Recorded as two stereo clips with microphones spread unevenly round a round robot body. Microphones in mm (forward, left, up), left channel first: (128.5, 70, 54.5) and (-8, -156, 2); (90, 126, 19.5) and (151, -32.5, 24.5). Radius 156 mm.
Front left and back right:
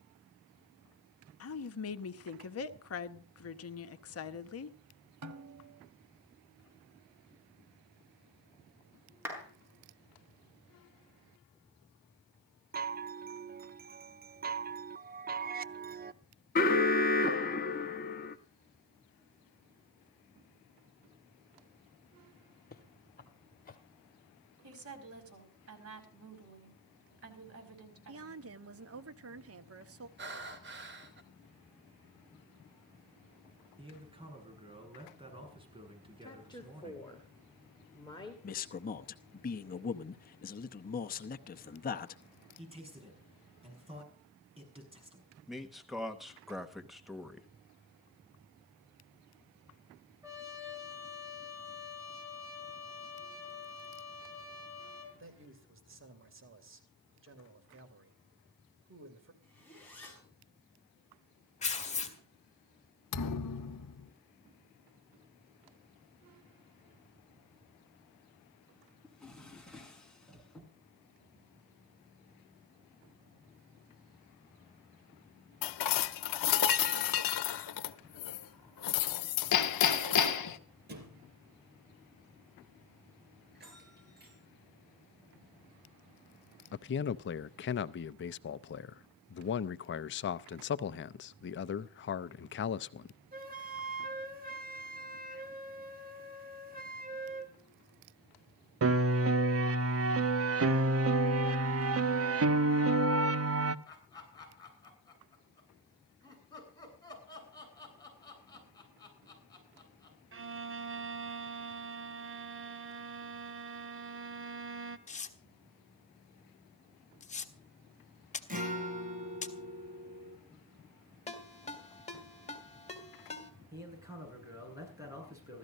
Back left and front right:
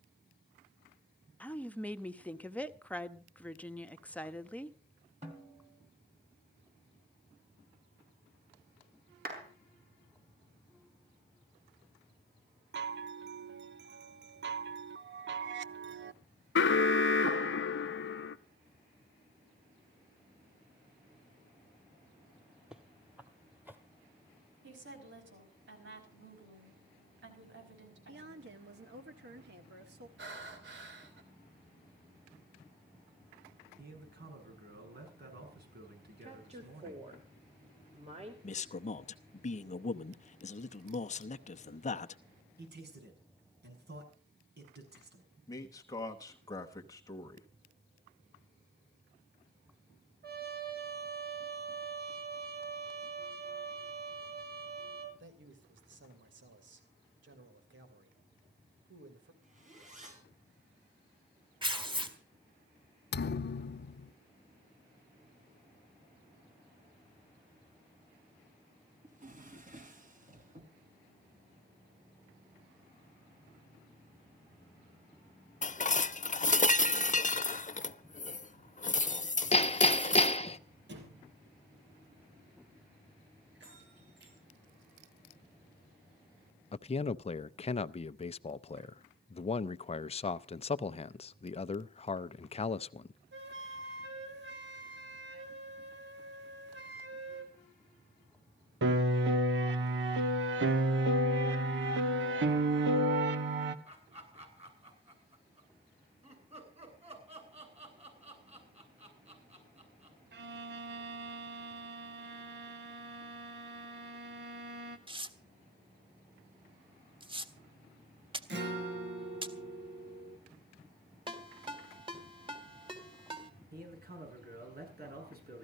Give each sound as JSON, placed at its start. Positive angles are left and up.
{"t": 1.4, "sound": "a woman speaking", "azimuth_deg": 30, "distance_m": 1.2}
{"t": 5.2, "sound": "a snare drum", "azimuth_deg": -135, "distance_m": 1.5}
{"t": 9.2, "sound": "a clap", "azimuth_deg": -40, "distance_m": 6.5}
{"t": 12.7, "sound": "a chime", "azimuth_deg": -60, "distance_m": 0.6}
{"t": 16.6, "sound": "an alarm", "azimuth_deg": 125, "distance_m": 0.6}
{"t": 22.7, "sound": "footsteps", "azimuth_deg": 15, "distance_m": 1.5}
{"t": 24.6, "sound": "a woman speaking", "azimuth_deg": -90, "distance_m": 5.0}
{"t": 28.1, "sound": "a woman speaking", "azimuth_deg": -100, "distance_m": 1.3}
{"t": 30.2, "sound": "breathing", "azimuth_deg": -75, "distance_m": 3.0}
{"t": 33.8, "sound": "a man speaking", "azimuth_deg": -50, "distance_m": 7.0}
{"t": 36.2, "sound": "a woman speaking", "azimuth_deg": -15, "distance_m": 3.0}
{"t": 38.4, "sound": "a man speaking", "azimuth_deg": 120, "distance_m": 0.7}
{"t": 42.6, "sound": "a man speaking", "azimuth_deg": -55, "distance_m": 7.0}
{"t": 45.5, "sound": "a man speaking", "azimuth_deg": 165, "distance_m": 1.3}
{"t": 50.2, "sound": "a trumpet", "azimuth_deg": -40, "distance_m": 7.0}
{"t": 55.1, "sound": "a man speaking", "azimuth_deg": -85, "distance_m": 3.0}
{"t": 59.4, "sound": "a zipper", "azimuth_deg": -25, "distance_m": 8.0}
{"t": 61.6, "sound": "tearing paper", "azimuth_deg": -5, "distance_m": 3.5}
{"t": 63.1, "sound": "a thud", "azimuth_deg": 95, "distance_m": 0.7}
{"t": 69.0, "sound": "a drawer", "azimuth_deg": -30, "distance_m": 3.0}
{"t": 75.6, "sound": "dishes clattering", "azimuth_deg": 65, "distance_m": 0.9}
{"t": 79.5, "sound": "hammering", "azimuth_deg": 65, "distance_m": 0.9}
{"t": 80.9, "sound": "a thud", "azimuth_deg": -65, "distance_m": 4.5}
{"t": 83.5, "sound": "a bell", "azimuth_deg": -70, "distance_m": 9.0}
{"t": 86.7, "sound": "a man speaking", "azimuth_deg": 95, "distance_m": 0.5}
{"t": 93.3, "sound": "a flute", "azimuth_deg": -70, "distance_m": 3.5}
{"t": 98.8, "sound": "a piano", "azimuth_deg": -90, "distance_m": 1.0}
{"t": 103.8, "sound": "laughter", "azimuth_deg": -15, "distance_m": 9.5}
{"t": 110.3, "sound": "a violin", "azimuth_deg": -75, "distance_m": 1.2}
{"t": 115.1, "sound": "tearing paper", "azimuth_deg": -10, "distance_m": 1.7}
{"t": 118.5, "sound": "a guitar", "azimuth_deg": -60, "distance_m": 5.0}
{"t": 121.3, "sound": "a ringtone", "azimuth_deg": -10, "distance_m": 3.5}
{"t": 123.7, "sound": "a man speaking", "azimuth_deg": -45, "distance_m": 8.5}